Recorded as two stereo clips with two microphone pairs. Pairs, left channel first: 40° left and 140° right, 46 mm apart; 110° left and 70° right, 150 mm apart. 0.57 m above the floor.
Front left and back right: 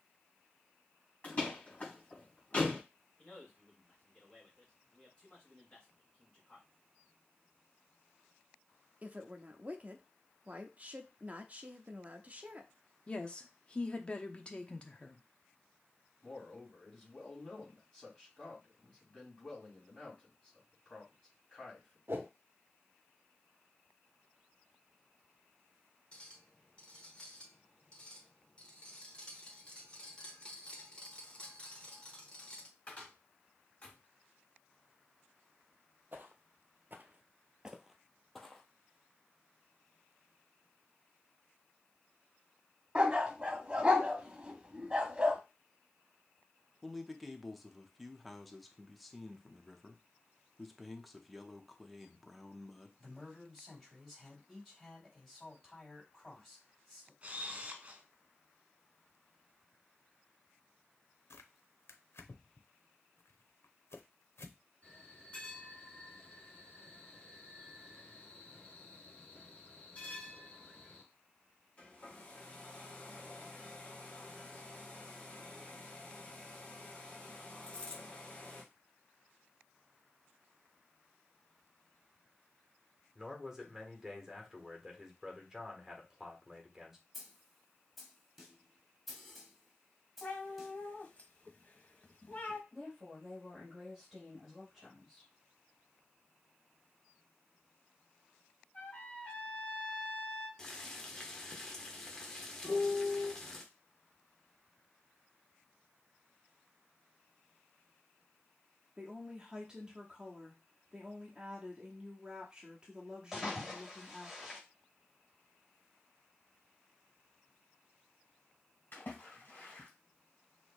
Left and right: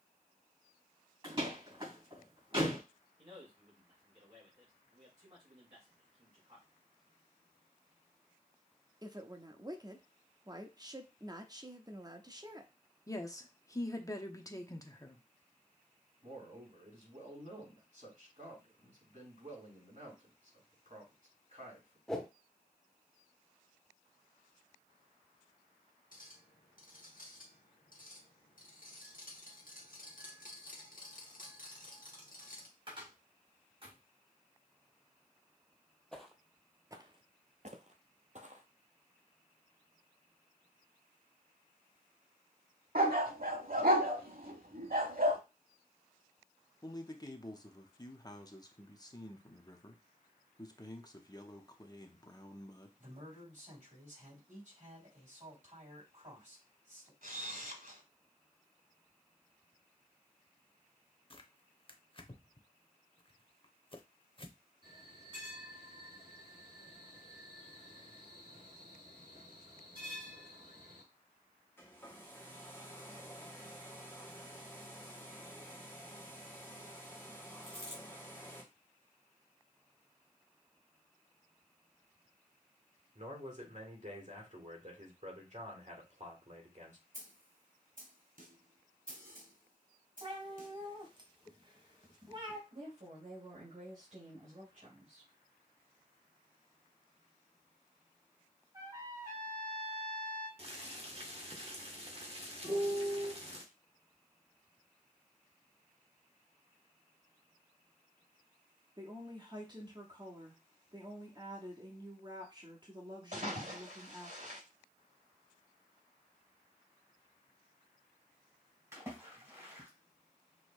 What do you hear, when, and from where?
1.2 s a door slam: 15° right, 3.5 m
3.2 s a man speaking: 25° right, 3.5 m
9.0 s a woman speaking: 115° right, 0.7 m
13.1 s a woman speaking: 65° left, 0.8 m
16.2 s a man speaking: 35° right, 3.5 m
22.1 s a whoosh: 165° right, 0.8 m
26.1 s a clink: 100° left, 1.2 m
32.9 s a cupboard door: 20° right, 3 m
36.1 s footsteps: 165° right, 1.1 m; by 38.7 s 45° right, 1.3 m
43.0 s a dog barking: 75° right, 0.9 m
46.8 s a man speaking: 130° left, 0.7 m
53.0 s a man speaking: 40° right, 4 m
57.2 s a camera shutter: 85° right, 1.2 m
61.3 s tearing paper: 55° left, 0.6 m
64.8 s a bell: 20° right, 4.5 m
71.8 s a hair dryer: 45° left, 1.4 m
77.6 s a dropped coin: 30° right, 2.5 m
83.2 s a man speaking: 60° right, 1.8 m
87.1 s a snare drum: 50° right, 1.7 m
90.2 s a cat meowing: 15° right, 1.2 m
92.7 s a woman speaking: 55° right, 3 m
98.7 s a trumpet: 10° right, 1.5 m
100.6 s boiling: 35° right, 1.3 m
102.6 s a piano: 20° right, 3 m
109.0 s a woman speaking: 80° right, 1.2 m
113.3 s a splash: 50° right, 3 m
118.9 s a splash: 5° right, 2.5 m